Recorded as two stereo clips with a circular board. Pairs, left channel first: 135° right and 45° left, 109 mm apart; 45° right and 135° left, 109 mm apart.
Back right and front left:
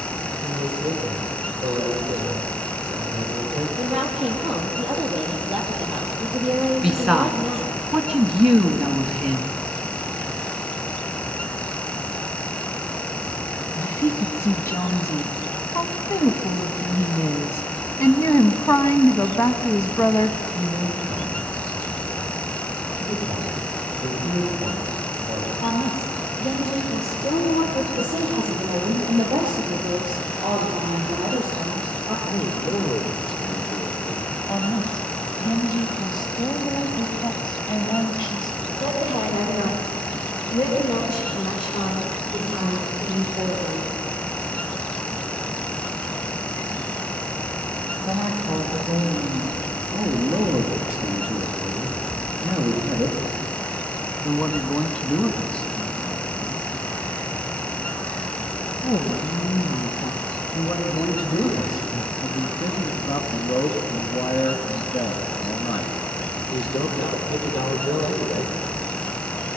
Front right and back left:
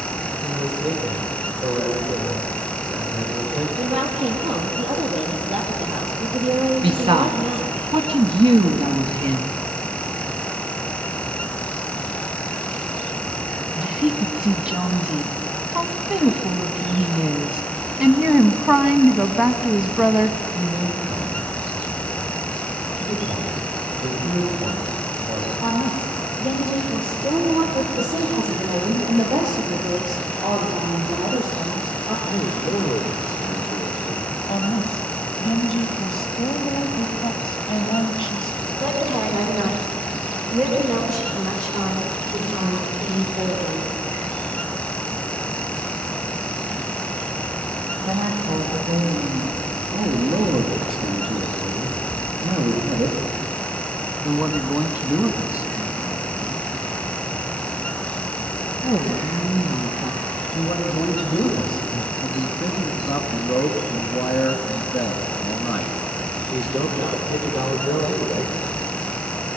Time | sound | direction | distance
0.4 | a man speaking | 95° left | 2.5 m
3.8 | a woman speaking | 130° left | 5 m
6.8 | a woman speaking | 125° left | 1.7 m
13.8 | a woman speaking | 155° right | 1.1 m
20.5 | a man speaking | 100° left | 6.5 m
25.6 | a woman speaking | 165° right | 5.5 m
28.0 | a woman speaking | 90° left | 6.5 m
32.3 | a man speaking | 100° right | 3.5 m
34.5 | a woman speaking | 85° right | 3.5 m
38.8 | a woman speaking | 175° right | 9 m
42.3 | a woman speaking | 110° left | 8.5 m
48.0 | a woman speaking | 135° left | 4.5 m
49.9 | a man speaking | 125° left | 4.5 m
54.2 | a man speaking | 175° left | 1.1 m
58.8 | a woman speaking | 140° right | 4.5 m
60.5 | a man speaking | 85° right | 3 m
62.2 | a man speaking | 125° right | 2 m
66.5 | a man speaking | 160° right | 5.5 m